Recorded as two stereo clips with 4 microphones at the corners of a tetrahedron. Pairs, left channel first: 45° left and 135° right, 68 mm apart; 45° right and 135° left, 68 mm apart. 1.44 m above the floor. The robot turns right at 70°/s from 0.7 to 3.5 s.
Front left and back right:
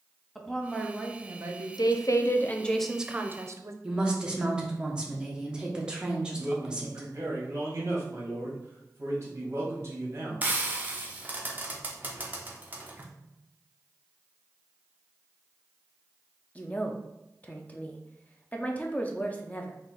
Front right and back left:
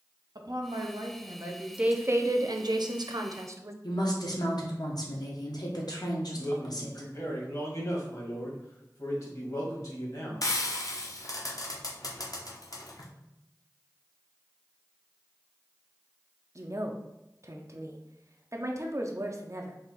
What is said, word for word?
Upon my right hand I be Day faded, and Jason's contest was. You must dismount at once, milady, and take the train just We'll be opposite. preparing long enough, my lord, for it to be welcome to you now. You know, turning to me, that my temper is worse than ever.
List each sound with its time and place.
0.3 s a woman speaking: 130° left, 0.8 m; by 1.7 s 160° right, 0.8 m
1.8 s a woman speaking: 60° left, 0.5 m; by 3.7 s straight behind, 0.5 m
3.8 s a woman speaking: 60° right, 1.0 m
6.3 s a man speaking: 85° right, 1.5 m
10.4 s frying: 70° right, 0.8 m
16.6 s a woman speaking: 110° left, 0.5 m